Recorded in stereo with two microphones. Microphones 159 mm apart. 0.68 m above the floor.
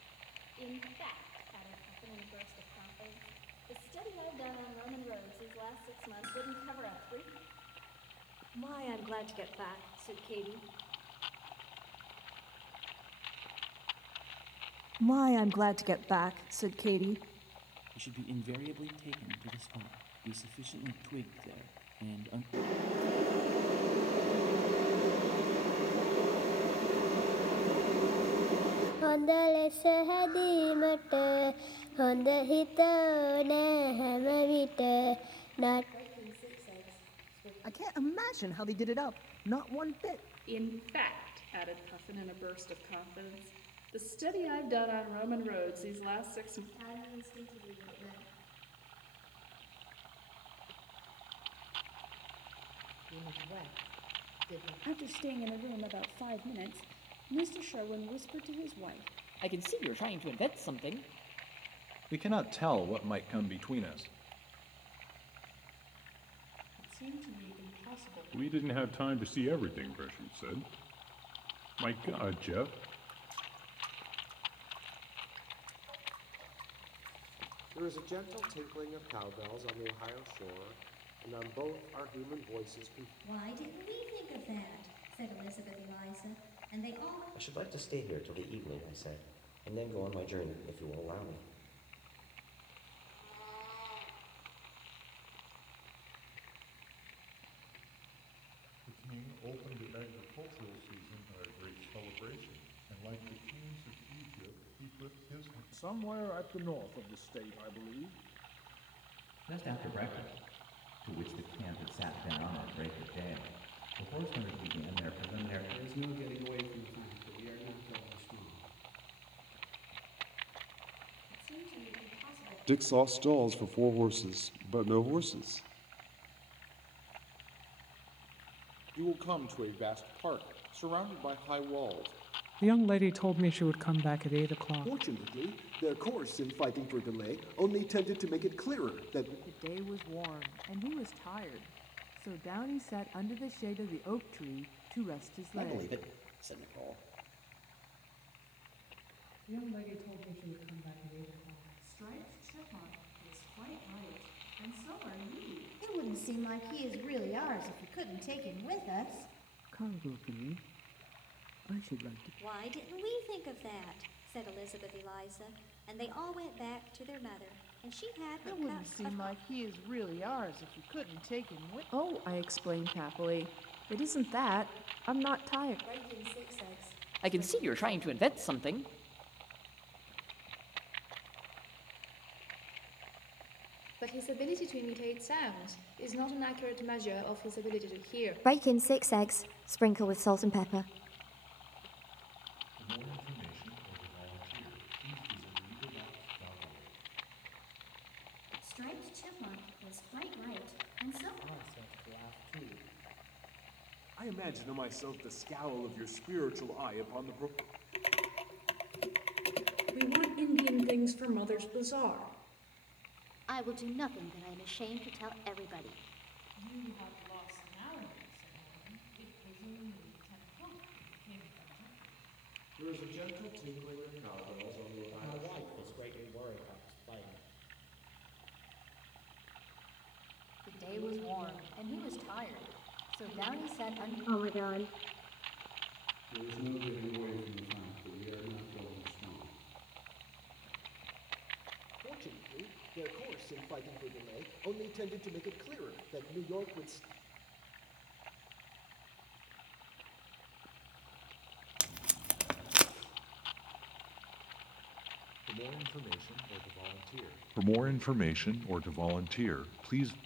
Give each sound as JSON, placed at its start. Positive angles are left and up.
{"t": 0.6, "sound": "a woman speaking", "side_deg": 35, "distance_m": 3.5}
{"t": 6.2, "sound": "a chime", "side_deg": -15, "distance_m": 5.5}
{"t": 8.5, "sound": "a woman speaking", "side_deg": 5, "distance_m": 2.5}
{"t": 15.0, "sound": "a woman speaking", "side_deg": -20, "distance_m": 0.6}
{"t": 17.9, "sound": "a man speaking", "side_deg": -45, "distance_m": 1.1}
{"t": 22.5, "sound": "boiling", "side_deg": -45, "distance_m": 7.5}
{"t": 29.0, "sound": "singing", "side_deg": 25, "distance_m": 0.5}
{"t": 35.9, "sound": "a woman speaking", "side_deg": 65, "distance_m": 3.0}
{"t": 37.6, "sound": "a man speaking", "side_deg": 20, "distance_m": 0.6}
{"t": 40.5, "sound": "a woman speaking", "side_deg": -65, "distance_m": 2.5}
{"t": 46.7, "sound": "a woman speaking", "side_deg": -15, "distance_m": 9.0}
{"t": 53.1, "sound": "a woman speaking", "side_deg": -55, "distance_m": 2.5}
{"t": 54.9, "sound": "a woman speaking", "side_deg": -50, "distance_m": 1.4}
{"t": 59.4, "sound": "a man speaking", "side_deg": 45, "distance_m": 1.0}
{"t": 62.1, "sound": "a man speaking", "side_deg": -5, "distance_m": 1.1}
{"t": 66.8, "sound": "a woman speaking", "side_deg": -50, "distance_m": 4.5}
{"t": 68.3, "sound": "a man speaking", "side_deg": -10, "distance_m": 1.0}
{"t": 72.9, "sound": "a running tap", "side_deg": -30, "distance_m": 1.6}
{"t": 77.8, "sound": "a man speaking", "side_deg": -25, "distance_m": 2.0}
{"t": 83.2, "sound": "a woman speaking", "side_deg": 75, "distance_m": 5.0}
{"t": 87.3, "sound": "a man speaking", "side_deg": 35, "distance_m": 3.5}
{"t": 93.1, "sound": "a cat meowing", "side_deg": 30, "distance_m": 4.0}
{"t": 98.9, "sound": "a man speaking", "side_deg": -25, "distance_m": 3.5}
{"t": 105.7, "sound": "a man speaking", "side_deg": 25, "distance_m": 1.2}
{"t": 109.5, "sound": "a man speaking", "side_deg": 80, "distance_m": 4.0}
{"t": 115.7, "sound": "a man speaking", "side_deg": 60, "distance_m": 6.0}
{"t": 121.3, "sound": "a woman speaking", "side_deg": -30, "distance_m": 7.5}
{"t": 122.7, "sound": "a man speaking", "side_deg": -40, "distance_m": 0.8}
{"t": 129.0, "sound": "a man speaking", "side_deg": -40, "distance_m": 1.3}
{"t": 132.6, "sound": "a woman speaking", "side_deg": 0, "distance_m": 0.6}
{"t": 134.8, "sound": "a man speaking", "side_deg": 20, "distance_m": 1.7}
{"t": 139.5, "sound": "a woman speaking", "side_deg": 20, "distance_m": 0.9}
{"t": 145.6, "sound": "a man speaking", "side_deg": -40, "distance_m": 1.8}
{"t": 149.5, "sound": "a woman speaking", "side_deg": 80, "distance_m": 4.5}
{"t": 151.8, "sound": "a woman speaking", "side_deg": -15, "distance_m": 6.0}
{"t": 155.8, "sound": "a woman speaking", "side_deg": 60, "distance_m": 4.0}
{"t": 159.7, "sound": "a man speaking", "side_deg": -20, "distance_m": 0.7}
{"t": 162.4, "sound": "a woman speaking", "side_deg": 0, "distance_m": 2.5}
{"t": 168.4, "sound": "a woman speaking", "side_deg": 10, "distance_m": 1.2}
{"t": 171.9, "sound": "a woman speaking", "side_deg": -15, "distance_m": 1.0}
{"t": 175.9, "sound": "a woman speaking", "side_deg": -15, "distance_m": 4.0}
{"t": 177.2, "sound": "a man speaking", "side_deg": 0, "distance_m": 0.9}
{"t": 184.0, "sound": "a woman speaking", "side_deg": 65, "distance_m": 2.0}
{"t": 188.4, "sound": "a woman speaking", "side_deg": 20, "distance_m": 0.5}
{"t": 192.8, "sound": "a man speaking", "side_deg": 60, "distance_m": 5.0}
{"t": 198.6, "sound": "a woman speaking", "side_deg": 80, "distance_m": 5.5}
{"t": 201.4, "sound": "a man speaking", "side_deg": 55, "distance_m": 3.0}
{"t": 204.2, "sound": "a man speaking", "side_deg": -20, "distance_m": 2.0}
{"t": 207.6, "sound": "typing on a keyboard", "side_deg": 40, "distance_m": 0.6}
{"t": 209.9, "sound": "a woman speaking", "side_deg": -70, "distance_m": 2.5}
{"t": 213.5, "sound": "a woman speaking", "side_deg": 5, "distance_m": 1.8}
{"t": 216.6, "sound": "a woman speaking", "side_deg": 45, "distance_m": 6.5}
{"t": 222.8, "sound": "a man speaking", "side_deg": -35, "distance_m": 9.5}
{"t": 225.1, "sound": "a man speaking", "side_deg": 40, "distance_m": 3.5}
{"t": 230.7, "sound": "a woman speaking", "side_deg": 15, "distance_m": 4.0}
{"t": 234.3, "sound": "a woman speaking", "side_deg": 20, "distance_m": 1.0}
{"t": 236.3, "sound": "a man speaking", "side_deg": 50, "distance_m": 10.0}
{"t": 242.0, "sound": "a man speaking", "side_deg": 5, "distance_m": 2.0}
{"t": 251.8, "sound": "tape being pulled", "side_deg": -5, "distance_m": 0.6}
{"t": 255.5, "sound": "a man speaking", "side_deg": 30, "distance_m": 2.0}
{"t": 257.6, "sound": "a man speaking", "side_deg": 5, "distance_m": 0.7}